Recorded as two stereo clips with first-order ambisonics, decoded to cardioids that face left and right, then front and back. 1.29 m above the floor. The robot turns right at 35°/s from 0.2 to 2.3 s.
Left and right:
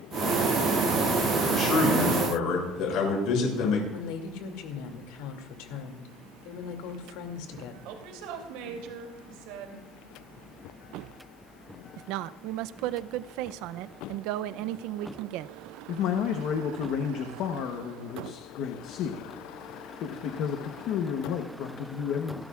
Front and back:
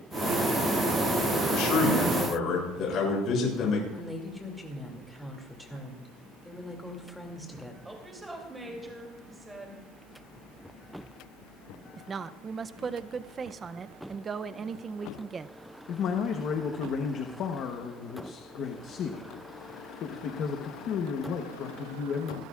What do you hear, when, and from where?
1.5 s a man speaking: 25° left, 6.5 m; by 3.8 s 55° left, 6.5 m
3.9 s a woman speaking: 90° left, 2.5 m
7.8 s a woman speaking: 100° right, 3 m
12.0 s a woman speaking: 110° right, 0.5 m
15.9 s a man speaking: 50° left, 1.0 m